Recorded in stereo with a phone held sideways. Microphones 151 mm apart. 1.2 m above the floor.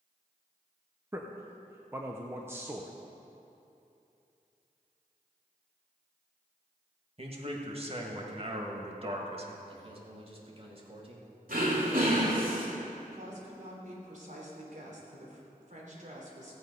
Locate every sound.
1.1 s a man speaking: 15° right (ahead or behind), 0.8 m
7.2 s a man speaking: 40° right (ahead or behind), 1.7 m
9.7 s a man speaking: 40° right (ahead or behind), 2 m
11.5 s throat clearing: 70° right (ahead or behind), 2.5 m
13.1 s a woman speaking: 60° right (ahead or behind), 3 m